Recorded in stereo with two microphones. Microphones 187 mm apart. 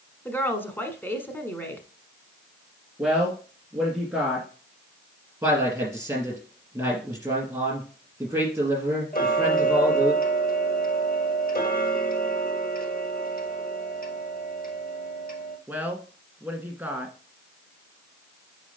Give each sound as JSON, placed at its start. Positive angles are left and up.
{"t": 0.2, "sound": "a woman speaking", "side_deg": 10, "distance_m": 1.1}
{"t": 3.0, "sound": "a woman speaking", "side_deg": -5, "distance_m": 2.0}
{"t": 5.4, "sound": "a man speaking", "side_deg": -10, "distance_m": 3.5}
{"t": 9.1, "sound": "ticking", "side_deg": 50, "distance_m": 1.5}
{"t": 15.7, "sound": "a woman speaking", "side_deg": -10, "distance_m": 1.4}